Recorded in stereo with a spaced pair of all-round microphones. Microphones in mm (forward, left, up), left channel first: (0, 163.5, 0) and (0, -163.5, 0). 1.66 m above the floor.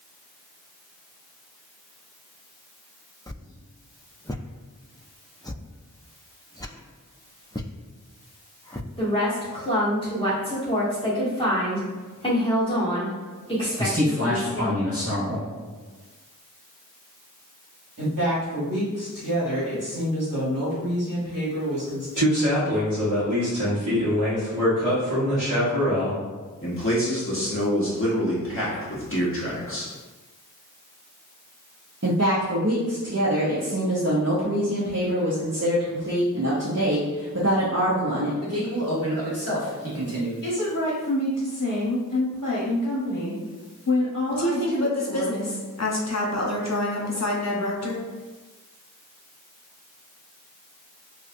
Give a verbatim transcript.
The rest clung to what supports they could find and held on, expecting. Steve flashed upon me in a snarl. In fact, for weeks together, it seemed as though no Parisian paper was considered. Two saplings of at least ten feet in length were cut from the chaparral. In places, the snow was literally packed with deer tracks. In fact, for weeks together, it seemed as though no Parisian paper was considered complete and up to date without an article on it. The gate will open of itself, he continued. Is it right for me to sing and play in company when all? What do you think about this business? Asked Tad Butler, drawing up beside Ned Rector.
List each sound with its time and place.
3.3 s a whoosh: 10° left (ahead or behind), 0.6 m
9.0 s a woman speaking: 15° left (ahead or behind), 1.4 m
13.8 s a man speaking: 45° right (ahead or behind), 1.4 m
18.0 s a woman speaking: 70° right (ahead or behind), 1.6 m
22.2 s a man speaking: 65° right (ahead or behind), 1.2 m
26.6 s a man speaking: 40° left (ahead or behind), 1.2 m
32.0 s a woman speaking: 50° right (ahead or behind), 0.6 m
38.4 s a man speaking: 50° right (ahead or behind), 1.0 m
40.4 s a woman speaking: 75° left (ahead or behind), 0.8 m
44.3 s a woman speaking: 55° left (ahead or behind), 0.7 m